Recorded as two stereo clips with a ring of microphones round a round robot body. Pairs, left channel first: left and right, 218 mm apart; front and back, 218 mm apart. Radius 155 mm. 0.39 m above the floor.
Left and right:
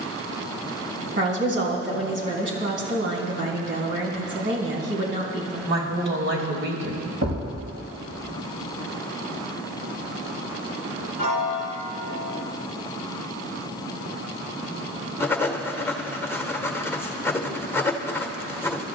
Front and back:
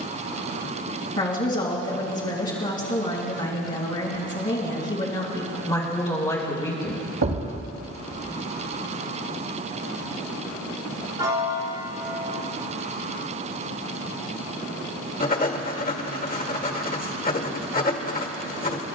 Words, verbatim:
Charles resolved that when his brothers crossed the line dividing Delaware and Pennsylvania, he would not be... My whole long life will beat them.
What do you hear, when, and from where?
1.2 s a woman speaking: 65° right, 3.5 m
5.7 s a woman speaking: 70° right, 3.5 m
7.2 s a thud: 145° right, 5.5 m
11.2 s a piano: 125° right, 3 m
15.2 s writing: 15° left, 1.4 m